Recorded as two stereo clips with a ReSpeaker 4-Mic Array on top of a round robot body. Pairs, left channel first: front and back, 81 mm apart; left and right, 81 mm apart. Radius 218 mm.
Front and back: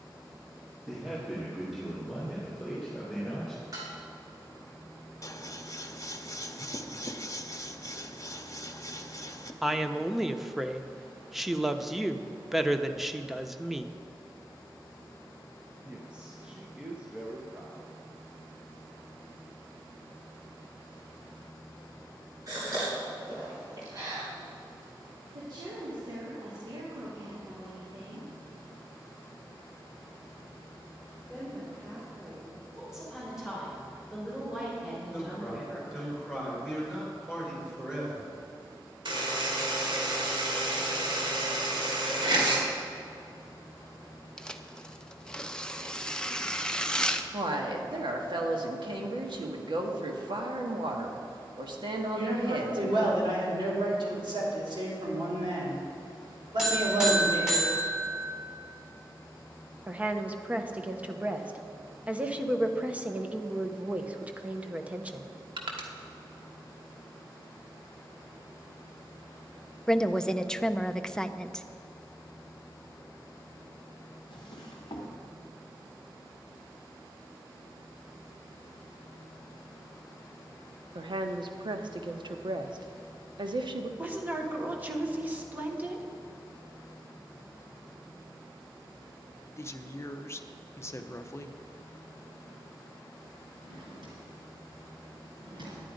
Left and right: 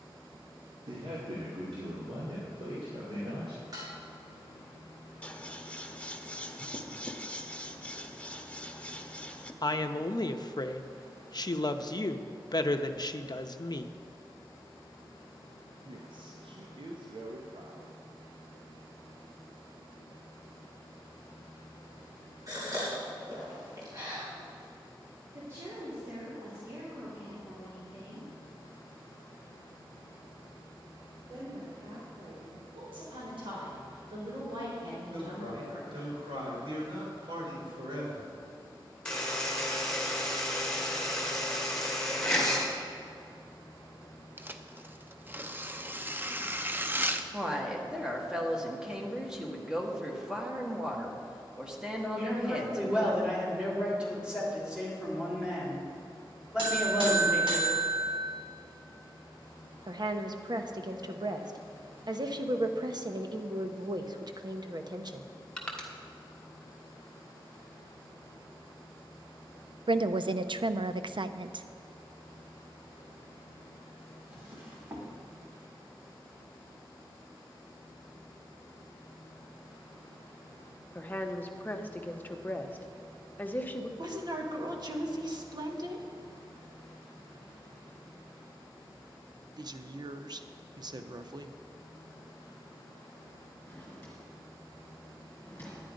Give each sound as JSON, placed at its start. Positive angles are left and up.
{"t": 0.9, "sound": "a man speaking", "azimuth_deg": -95, "distance_m": 1.3}
{"t": 3.7, "sound": "dishes clattering", "azimuth_deg": -135, "distance_m": 3.0}
{"t": 5.2, "sound": "scissors", "azimuth_deg": 25, "distance_m": 1.0}
{"t": 9.6, "sound": "a woman speaking", "azimuth_deg": 95, "distance_m": 0.8}
{"t": 15.8, "sound": "a man speaking", "azimuth_deg": -105, "distance_m": 1.0}
{"t": 22.5, "sound": "a gasp", "azimuth_deg": -135, "distance_m": 3.5}
{"t": 25.3, "sound": "a woman speaking", "azimuth_deg": -145, "distance_m": 2.5}
{"t": 31.3, "sound": "a woman speaking", "azimuth_deg": -100, "distance_m": 3.5}
{"t": 32.7, "sound": "a woman speaking", "azimuth_deg": -95, "distance_m": 4.0}
{"t": 35.1, "sound": "a man speaking", "azimuth_deg": -100, "distance_m": 4.5}
{"t": 39.0, "sound": "a buzzer", "azimuth_deg": 170, "distance_m": 2.0}
{"t": 44.4, "sound": "tearing paper", "azimuth_deg": -65, "distance_m": 1.0}
{"t": 47.3, "sound": "a woman speaking", "azimuth_deg": -170, "distance_m": 1.8}
{"t": 52.1, "sound": "a man speaking", "azimuth_deg": -170, "distance_m": 3.5}
{"t": 56.6, "sound": "a buzzer", "azimuth_deg": -100, "distance_m": 4.0}
{"t": 59.9, "sound": "a woman speaking", "azimuth_deg": -110, "distance_m": 1.0}
{"t": 65.6, "sound": "crushing", "azimuth_deg": 170, "distance_m": 1.4}
{"t": 69.9, "sound": "a woman speaking", "azimuth_deg": -80, "distance_m": 0.6}
{"t": 74.3, "sound": "a drawer", "azimuth_deg": -25, "distance_m": 0.6}
{"t": 81.0, "sound": "a woman speaking", "azimuth_deg": 160, "distance_m": 0.9}
{"t": 84.0, "sound": "a woman speaking", "azimuth_deg": -115, "distance_m": 1.6}
{"t": 89.6, "sound": "a woman speaking", "azimuth_deg": -55, "distance_m": 0.7}
{"t": 93.6, "sound": "a drawer", "azimuth_deg": 160, "distance_m": 2.5}